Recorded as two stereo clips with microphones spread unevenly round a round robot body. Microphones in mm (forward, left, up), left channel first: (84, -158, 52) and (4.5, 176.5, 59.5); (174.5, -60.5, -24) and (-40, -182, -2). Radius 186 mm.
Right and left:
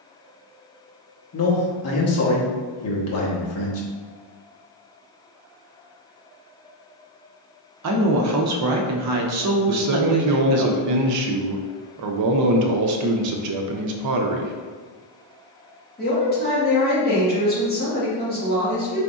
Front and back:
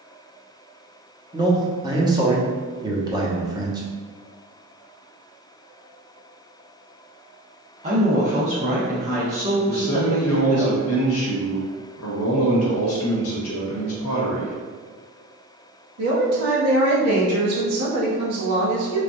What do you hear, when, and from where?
1.3 s a man speaking: 75° right, 1.0 m
7.8 s a woman speaking: 140° left, 0.6 m
9.7 s a man speaking: 65° left, 0.5 m
16.0 s a man speaking: 140° right, 1.3 m